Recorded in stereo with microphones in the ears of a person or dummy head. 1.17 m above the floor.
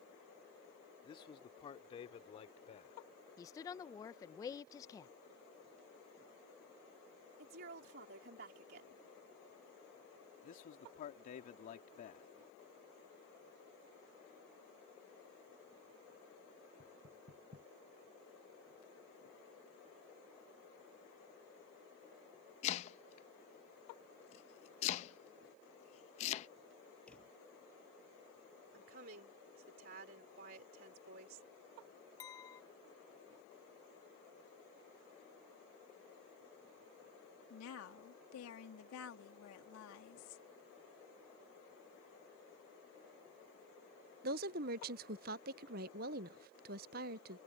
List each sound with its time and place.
1.0 s a man speaking: 20° left (ahead or behind); by 3.0 s 30° left (ahead or behind)
3.4 s a woman speaking: 15° left (ahead or behind)
7.4 s a woman speaking: 65° right (ahead or behind)
10.4 s a man speaking: 40° left (ahead or behind)
16.8 s knocking: 75° right (ahead or behind)
22.6 s chopping: 35° left (ahead or behind)
27.1 s a drawer: centre (ahead or behind)
28.7 s a woman speaking: 60° right (ahead or behind)
32.2 s a clink: 10° left (ahead or behind)
37.5 s a woman speaking: 80° left
44.2 s a woman speaking: 50° right (ahead or behind)